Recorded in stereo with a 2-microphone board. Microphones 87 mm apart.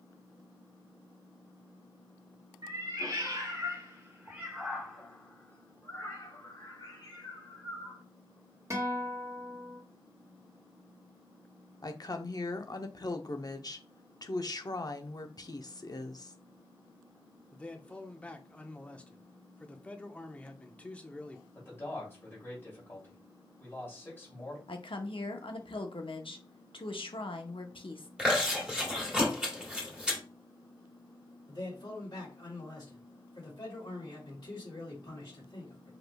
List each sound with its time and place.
2.6 s a cat meowing: 45° right (ahead or behind), 2.5 m; by 8.0 s 50° left (ahead or behind), 3 m
8.7 s a guitar: 35° right (ahead or behind), 1.2 m
11.8 s a woman speaking: 45° left (ahead or behind), 0.6 m
17.5 s a man speaking: 15° left (ahead or behind), 0.6 m
21.6 s a man speaking: 25° left (ahead or behind), 2.5 m
24.7 s a woman speaking: 70° left (ahead or behind), 0.8 m
28.2 s chewing: 10° right (ahead or behind), 1.7 m
31.5 s a man speaking: 45° left (ahead or behind), 3 m